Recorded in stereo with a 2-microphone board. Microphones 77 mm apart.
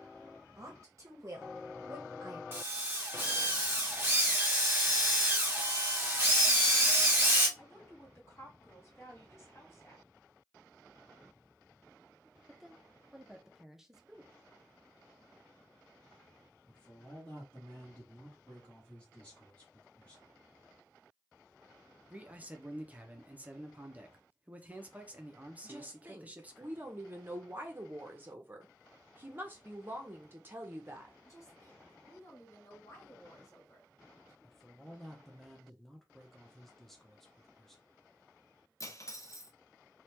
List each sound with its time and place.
0.6 s a woman speaking: 40° right (ahead or behind), 0.8 m
2.5 s a drill: 30° right (ahead or behind), 1.1 m
7.6 s a woman speaking: 35° left (ahead or behind), 1.6 m
12.5 s a woman speaking: 5° right (ahead or behind), 0.5 m
16.7 s a man speaking: 20° left (ahead or behind), 1.5 m
22.1 s a man speaking: 20° right (ahead or behind), 0.5 m
25.6 s a woman speaking: 25° right (ahead or behind), 0.7 m
31.2 s a woman speaking: 45° left (ahead or behind), 1.6 m
34.4 s a man speaking: 5° left (ahead or behind), 0.6 m
38.8 s cutlery clinking: 40° left (ahead or behind), 0.5 m